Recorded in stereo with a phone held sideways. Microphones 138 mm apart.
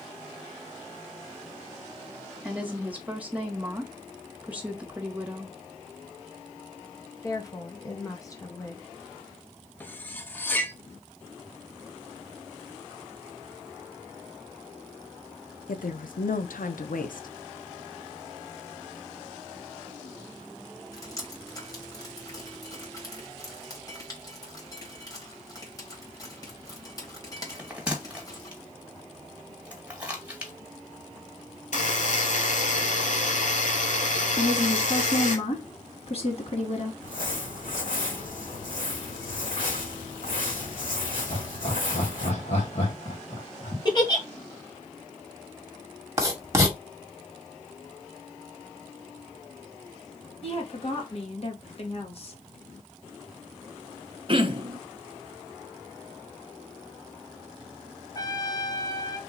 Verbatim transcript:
And isn't his first name Mark? Pursued the pretty widow. Therefore it must have lived. Yet there was no time to waste. And isn't his first name Mark? Pursued the pretty widow. Yeah, forgot me and everything else.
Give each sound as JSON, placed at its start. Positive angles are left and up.
{"t": 2.4, "sound": "a woman speaking", "side_deg": -10, "distance_m": 1.6}
{"t": 7.2, "sound": "a woman speaking", "side_deg": 25, "distance_m": 1.2}
{"t": 9.8, "sound": "cutlery clinking", "side_deg": 15, "distance_m": 0.8}
{"t": 15.7, "sound": "a woman speaking", "side_deg": 85, "distance_m": 0.6}
{"t": 20.9, "sound": "dripping", "side_deg": 25, "distance_m": 2.0}
{"t": 27.5, "sound": "a bell", "side_deg": -10, "distance_m": 1.9}
{"t": 31.7, "sound": "a buzzer", "side_deg": 65, "distance_m": 2.5}
{"t": 34.4, "sound": "a woman speaking", "side_deg": 50, "distance_m": 2.5}
{"t": 37.0, "sound": "crumpling", "side_deg": 75, "distance_m": 2.0}
{"t": 41.3, "sound": "laughter", "side_deg": 55, "distance_m": 2.5}
{"t": 43.9, "sound": "a giggle", "side_deg": 30, "distance_m": 1.5}
{"t": 46.2, "sound": "writing", "side_deg": -20, "distance_m": 1.4}
{"t": 50.4, "sound": "a woman speaking", "side_deg": 45, "distance_m": 1.6}
{"t": 54.3, "sound": "throat clearing", "side_deg": -40, "distance_m": 0.6}
{"t": 58.1, "sound": "a trumpet", "side_deg": 25, "distance_m": 1.0}